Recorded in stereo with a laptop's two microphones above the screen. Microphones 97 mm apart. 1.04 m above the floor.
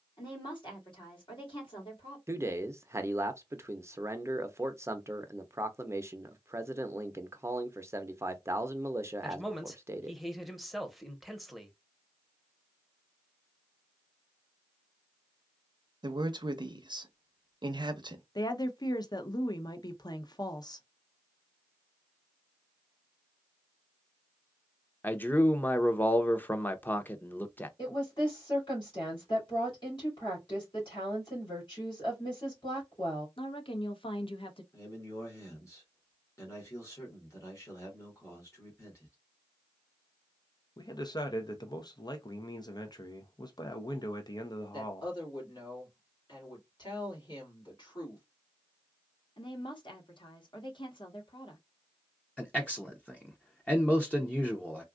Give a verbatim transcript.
and they must advertise or they can't sell their product. Two days had elapsed between the surrender of Fort Sumter and the proclamation of President Lincoln calling for seventy-five thousand militia. At moments, he hated himself intensely. The words were these: inhabitant. They had their fears that Louis might be playing false. I drew my revolver from my pocket and looked at it. It was this circumstance that brought into practice the talents and virtues of Missus Blackwell. I reckon you'll find you have to... I am in your hands, and I feel certain that I shall have no cause to repent it. We had decided that the most likely means of entry was by a window at the end of the hall. That other would know, and would tell him the truth. And they must advertise, or they can't sell their product. An excellent thing, and most unusual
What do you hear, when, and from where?
0.2 s a woman speaking: 55° left (ahead or behind), 2 m
2.3 s a man speaking: 30° right (ahead or behind), 0.7 m
9.2 s a man speaking: centre (ahead or behind), 1.0 m
16.0 s a man speaking: 50° right (ahead or behind), 0.6 m
18.4 s a woman speaking: 45° left (ahead or behind), 0.7 m
25.0 s a man speaking: 20° left (ahead or behind), 0.7 m
27.8 s a woman speaking: 50° left (ahead or behind), 2.5 m
33.4 s a woman speaking: 65° left (ahead or behind), 0.8 m
34.7 s a man speaking: 30° left (ahead or behind), 1.7 m
40.8 s a man speaking: 45° left (ahead or behind), 0.6 m
44.7 s a woman speaking: 50° left (ahead or behind), 2.0 m
49.4 s a woman speaking: 55° left (ahead or behind), 1.2 m
52.4 s a man speaking: 15° left (ahead or behind), 0.7 m